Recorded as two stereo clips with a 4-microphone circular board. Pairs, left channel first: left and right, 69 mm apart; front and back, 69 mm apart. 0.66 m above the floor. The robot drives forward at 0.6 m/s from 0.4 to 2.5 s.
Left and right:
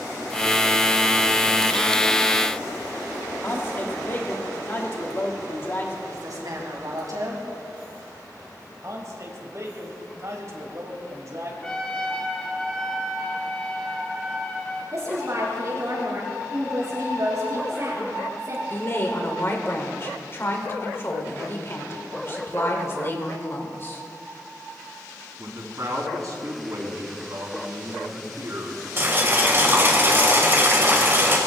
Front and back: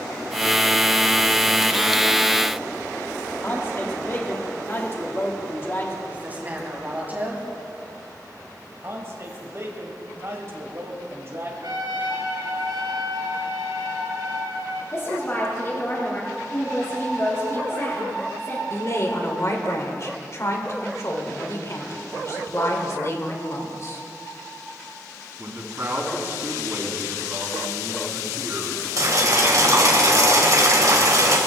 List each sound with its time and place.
3.4 s a man speaking: 45° left, 1.8 m
6.1 s a woman speaking: 115° right, 5 m
8.8 s a man speaking: 130° right, 3.5 m
11.6 s a trumpet: 170° left, 3 m
14.9 s a woman speaking: 55° right, 8 m
18.7 s a woman speaking: 40° left, 2.5 m
25.4 s a man speaking: 125° right, 4.5 m
29.0 s boiling: 145° right, 2.5 m